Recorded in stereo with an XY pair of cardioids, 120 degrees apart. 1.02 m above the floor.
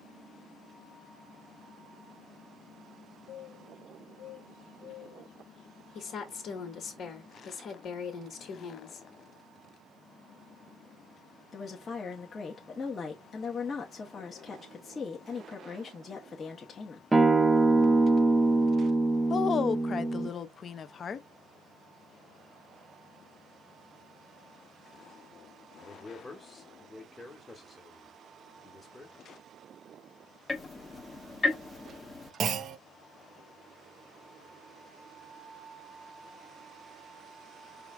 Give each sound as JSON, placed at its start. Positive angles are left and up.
{"t": 3.3, "sound": "a bird", "azimuth_deg": 70, "distance_m": 1.7}
{"t": 6.0, "sound": "a woman speaking", "azimuth_deg": 65, "distance_m": 1.6}
{"t": 11.5, "sound": "a woman speaking", "azimuth_deg": 35, "distance_m": 1.0}
{"t": 17.1, "sound": "a guitar", "azimuth_deg": -10, "distance_m": 0.6}
{"t": 19.3, "sound": "a woman speaking", "azimuth_deg": 40, "distance_m": 0.6}
{"t": 25.8, "sound": "a man speaking", "azimuth_deg": 15, "distance_m": 1.4}
{"t": 30.5, "sound": "ticking", "azimuth_deg": 25, "distance_m": 0.9}
{"t": 32.4, "sound": "a clunk", "azimuth_deg": -50, "distance_m": 0.6}